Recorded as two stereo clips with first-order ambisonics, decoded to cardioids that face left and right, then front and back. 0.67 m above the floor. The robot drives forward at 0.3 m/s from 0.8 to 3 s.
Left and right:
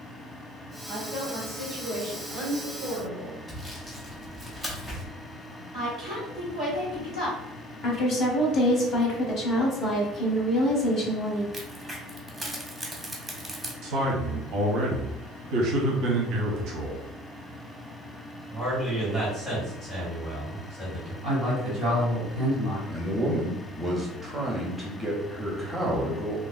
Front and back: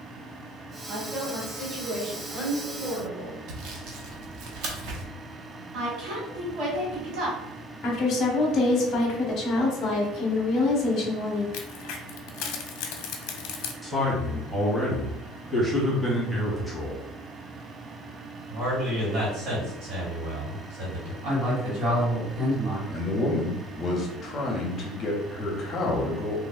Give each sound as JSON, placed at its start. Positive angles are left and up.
{"t": 0.9, "sound": "a woman speaking", "azimuth_deg": -120, "distance_m": 1.2}
{"t": 3.5, "sound": "sawing", "azimuth_deg": 175, "distance_m": 0.6}
{"t": 5.7, "sound": "a woman speaking", "azimuth_deg": 170, "distance_m": 1.9}
{"t": 7.8, "sound": "a woman speaking", "azimuth_deg": 45, "distance_m": 0.7}
{"t": 11.5, "sound": "a crack", "azimuth_deg": -10, "distance_m": 0.5}
{"t": 13.8, "sound": "a man speaking", "azimuth_deg": -90, "distance_m": 0.7}
{"t": 18.5, "sound": "a man speaking", "azimuth_deg": 180, "distance_m": 1.9}
{"t": 21.2, "sound": "a man speaking", "azimuth_deg": -145, "distance_m": 1.6}
{"t": 22.9, "sound": "a man speaking", "azimuth_deg": -20, "distance_m": 0.6}